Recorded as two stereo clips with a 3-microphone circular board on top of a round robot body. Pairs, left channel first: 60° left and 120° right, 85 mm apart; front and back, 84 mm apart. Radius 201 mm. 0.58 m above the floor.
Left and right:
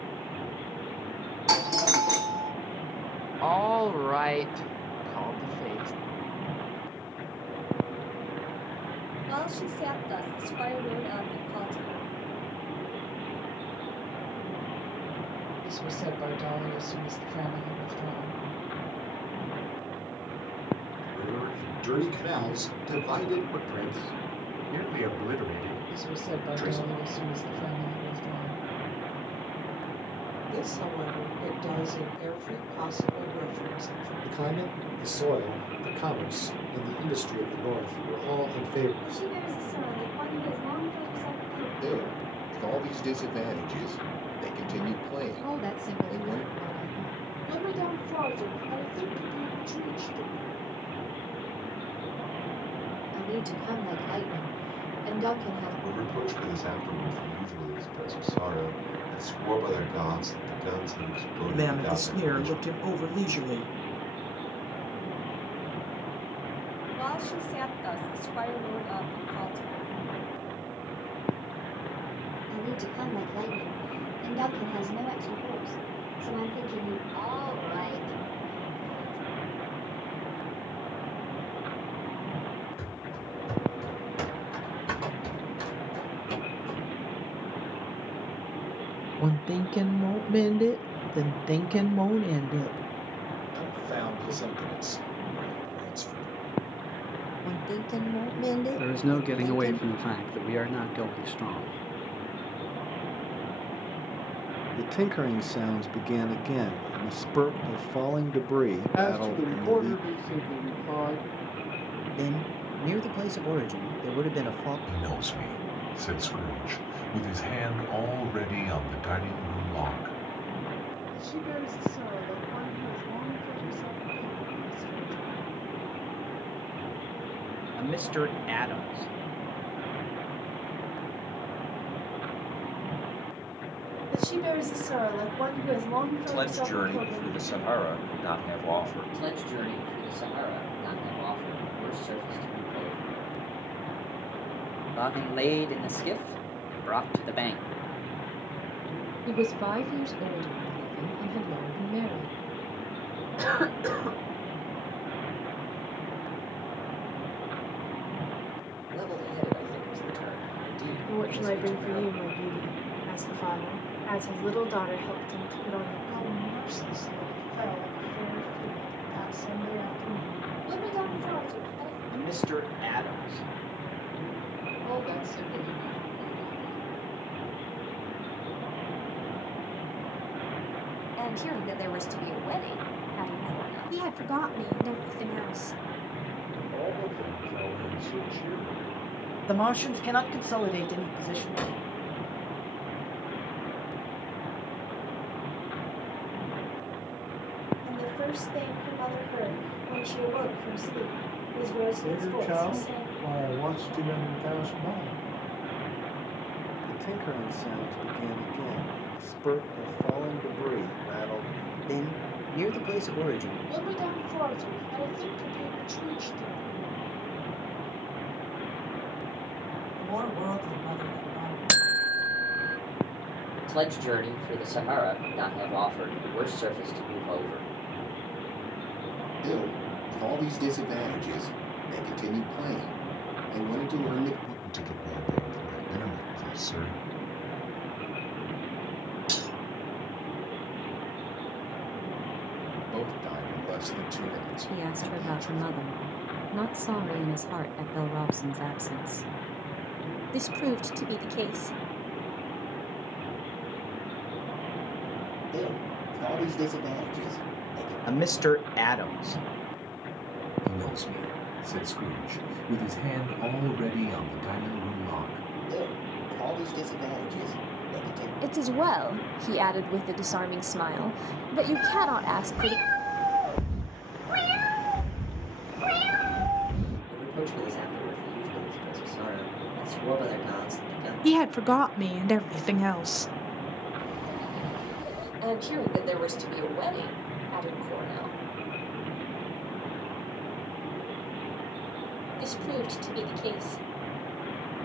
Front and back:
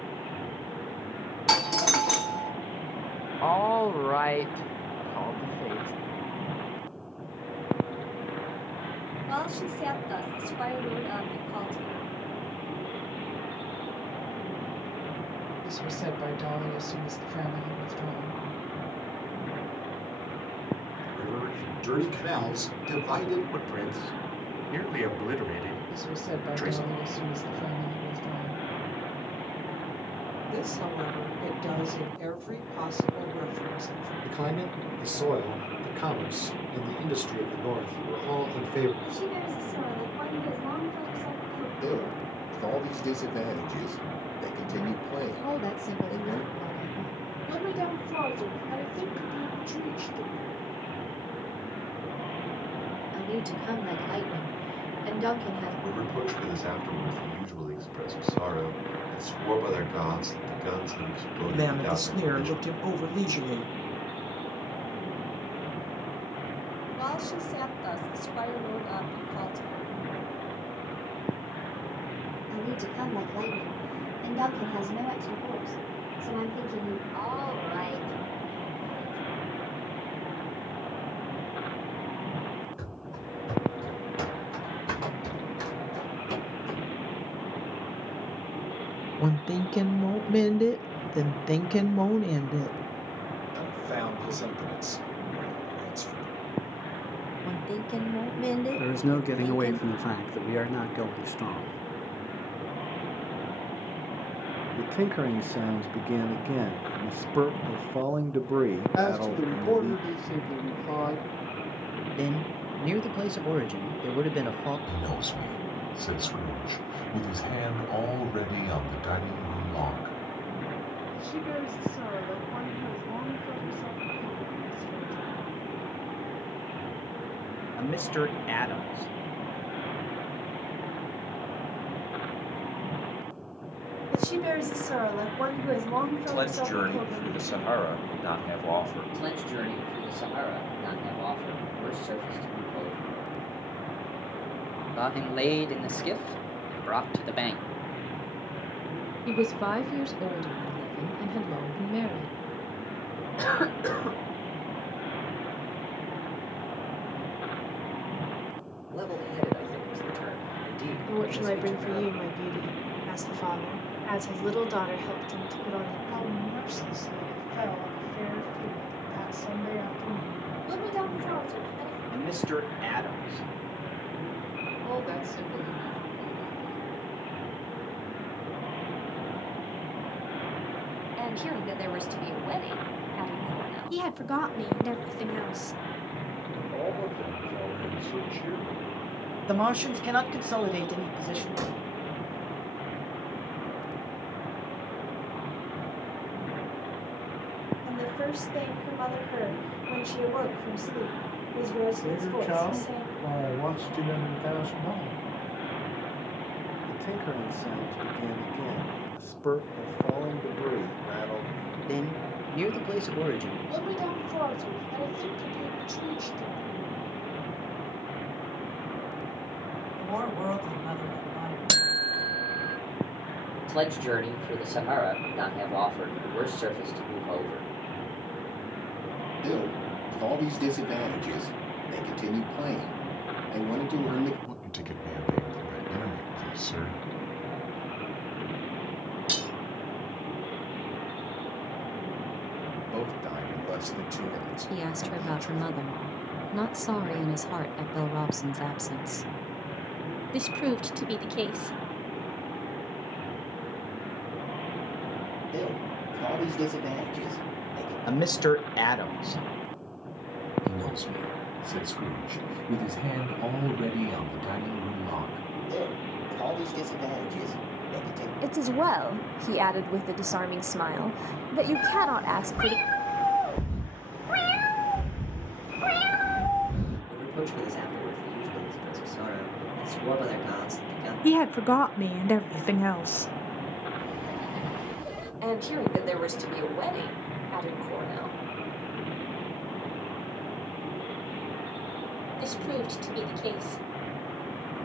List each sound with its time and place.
1.5 s a doorbell: 90° right, 1.6 m
3.4 s a woman speaking: 45° right, 0.6 m
9.3 s a woman speaking: 105° right, 2 m
15.6 s a woman speaking: 95° right, 2 m
21.0 s a man speaking: 135° right, 3 m
23.5 s a man speaking: 90° right, 2 m
25.9 s a woman speaking: 140° right, 2.5 m
30.5 s a woman speaking: 120° right, 2.5 m
34.2 s a man speaking: 110° right, 2.5 m
39.0 s a woman speaking: 100° right, 2.5 m
41.8 s a man speaking: 15° right, 1.2 m
45.4 s a woman speaking: 45° right, 0.8 m
47.5 s a woman speaking: 110° right, 2.5 m
53.1 s a woman speaking: 105° right, 3 m
55.8 s a man speaking: 105° right, 3 m
61.5 s a man speaking: 155° right, 1.7 m
67.0 s a woman speaking: 10° right, 0.8 m
72.5 s a woman speaking: 125° right, 1.5 m
77.1 s a woman speaking: 105° right, 2 m
82.8 s running footsteps: 105° left, 0.7 m; by 86.9 s 130° right, 2.0 m
89.2 s a woman speaking: 65° right, 0.8 m
93.5 s a man speaking: 135° right, 2 m
97.4 s a woman speaking: 70° left, 0.8 m
98.8 s a man speaking: straight ahead, 0.6 m
104.8 s a man speaking: 150° left, 0.7 m
109.0 s a man speaking: straight ahead, 1.3 m
112.2 s a man speaking: 110° right, 0.8 m
114.9 s a man speaking: 15° right, 1.4 m
121.1 s a woman speaking: 110° right, 2.0 m
127.8 s a man speaking: 55° right, 0.8 m
134.1 s a woman speaking: 125° right, 2.5 m
136.3 s a man speaking: 35° left, 1.0 m
139.1 s a man speaking: 110° right, 1.5 m
145.0 s a man speaking: 50° left, 0.9 m
149.3 s a woman speaking: 95° right, 0.9 m
153.4 s a cough: 60° right, 1.4 m
158.9 s a man speaking: 115° right, 2.5 m
161.1 s a woman speaking: 90° left, 1.2 m
166.1 s a woman speaking: 120° right, 3.5 m
170.7 s a woman speaking: 125° right, 3.5 m
172.1 s a man speaking: 115° right, 2 m
174.8 s a woman speaking: 125° right, 2.5 m
181.2 s a woman speaking: 115° left, 0.9 m
183.9 s a woman speaking: 90° right, 1.4 m
186.5 s a man speaking: 105° right, 3.5 m
189.5 s a man speaking: 120° left, 1.1 m
191.6 s a gunshot: 135° left, 0.6 m
197.8 s a woman speaking: 120° right, 2.5 m
202.0 s a man speaking: 70° right, 1.7 m
206.8 s a man speaking: 35° left, 1.0 m
211.9 s a man speaking: 65° left, 0.9 m
213.7 s a woman speaking: 135° right, 2.5 m
220.0 s a man speaking: 110° right, 3 m
221.7 s a buzzer: 170° left, 0.6 m
223.7 s a man speaking: 110° right, 2.5 m
229.4 s a man speaking: 110° right, 1.9 m
234.5 s a man speaking: 75° left, 1.1 m
239.3 s breaking glass: 110° right, 3.5 m
242.9 s a man speaking: 135° right, 1.7 m
244.7 s a woman speaking: 85° right, 0.7 m
250.3 s a woman speaking: 110° right, 0.6 m
255.5 s a man speaking: 95° right, 1.9 m
258.1 s a man speaking: 20° left, 0.8 m
260.6 s a man speaking: 155° right, 1.4 m
265.7 s a man speaking: 125° right, 3 m
268.4 s a woman speaking: 140° right, 0.6 m
271.8 s a cat meowing: 70° right, 1.4 m
277.1 s a man speaking: 130° right, 2.5 m
281.2 s a woman speaking: 30° right, 0.6 m
284.0 s laughter: 105° right, 2.5 m
285.4 s a woman speaking: 120° right, 2.5 m
292.4 s a woman speaking: 145° right, 2 m